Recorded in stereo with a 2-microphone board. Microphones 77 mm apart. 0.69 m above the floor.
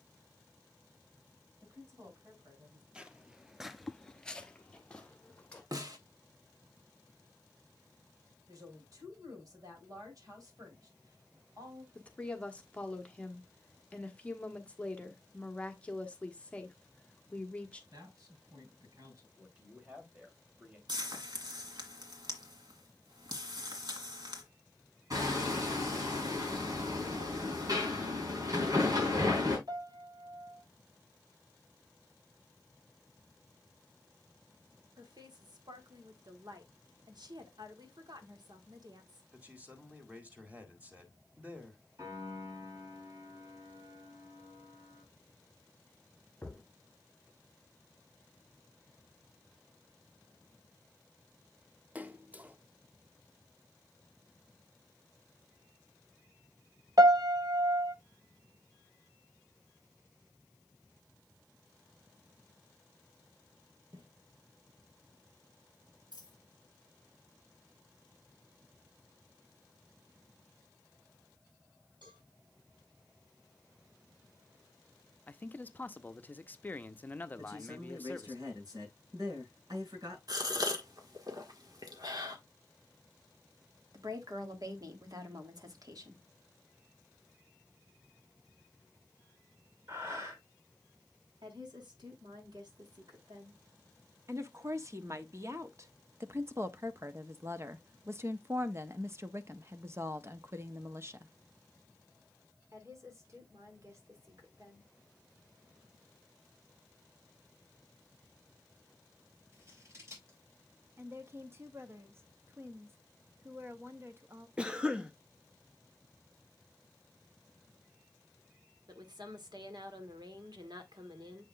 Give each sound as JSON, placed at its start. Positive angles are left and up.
{"t": 1.6, "sound": "a woman speaking", "side_deg": -40, "distance_m": 6.0}
{"t": 3.0, "sound": "footsteps", "side_deg": -15, "distance_m": 1.1}
{"t": 5.7, "sound": "a snare drum", "side_deg": -55, "distance_m": 1.1}
{"t": 8.5, "sound": "a woman speaking", "side_deg": -50, "distance_m": 4.5}
{"t": 11.9, "sound": "a woman speaking", "side_deg": 15, "distance_m": 1.2}
{"t": 17.9, "sound": "a man speaking", "side_deg": -50, "distance_m": 7.5}
{"t": 19.4, "sound": "a man speaking", "side_deg": -15, "distance_m": 3.0}
{"t": 20.9, "sound": "frying", "side_deg": -70, "distance_m": 1.8}
{"t": 25.1, "sound": "hammering", "side_deg": -50, "distance_m": 3.5}
{"t": 29.7, "sound": "a piano", "side_deg": -70, "distance_m": 2.0}
{"t": 35.0, "sound": "a woman speaking", "side_deg": -65, "distance_m": 1.4}
{"t": 39.3, "sound": "a man speaking", "side_deg": -20, "distance_m": 1.8}
{"t": 42.0, "sound": "a piano", "side_deg": -40, "distance_m": 5.5}
{"t": 46.4, "sound": "a thud", "side_deg": 15, "distance_m": 1.6}
{"t": 52.0, "sound": "a splash", "side_deg": -20, "distance_m": 0.6}
{"t": 57.0, "sound": "a piano", "side_deg": -55, "distance_m": 0.7}
{"t": 63.9, "sound": "footsteps", "side_deg": -75, "distance_m": 2.5}
{"t": 66.1, "sound": "a dropped coin", "side_deg": -85, "distance_m": 6.5}
{"t": 72.0, "sound": "a cowbell", "side_deg": -85, "distance_m": 5.0}
{"t": 75.3, "sound": "a man speaking", "side_deg": 25, "distance_m": 0.6}
{"t": 77.4, "sound": "a man speaking", "side_deg": -60, "distance_m": 6.5}
{"t": 80.3, "sound": "a gasp", "side_deg": -60, "distance_m": 1.6}
{"t": 83.9, "sound": "a woman speaking", "side_deg": -55, "distance_m": 1.5}
{"t": 89.9, "sound": "breathing", "side_deg": -40, "distance_m": 5.5}
{"t": 91.4, "sound": "a woman speaking", "side_deg": -70, "distance_m": 6.5}
{"t": 94.3, "sound": "a woman speaking", "side_deg": -40, "distance_m": 0.9}
{"t": 96.2, "sound": "a woman speaking", "side_deg": -35, "distance_m": 0.6}
{"t": 102.7, "sound": "a woman speaking", "side_deg": -40, "distance_m": 2.5}
{"t": 109.5, "sound": "scissors", "side_deg": -40, "distance_m": 4.5}
{"t": 111.0, "sound": "a woman speaking", "side_deg": -35, "distance_m": 0.9}
{"t": 114.6, "sound": "a cough", "side_deg": -15, "distance_m": 0.7}
{"t": 118.9, "sound": "a woman speaking", "side_deg": -70, "distance_m": 1.6}